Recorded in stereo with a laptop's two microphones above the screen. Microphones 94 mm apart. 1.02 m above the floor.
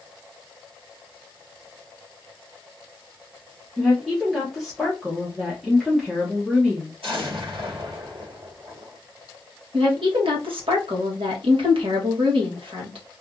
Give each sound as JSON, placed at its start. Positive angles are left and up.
{"t": 3.8, "sound": "a woman speaking", "side_deg": 0, "distance_m": 0.7}
{"t": 7.0, "sound": "an explosion", "side_deg": -80, "distance_m": 1.5}
{"t": 9.7, "sound": "a woman speaking", "side_deg": -70, "distance_m": 1.2}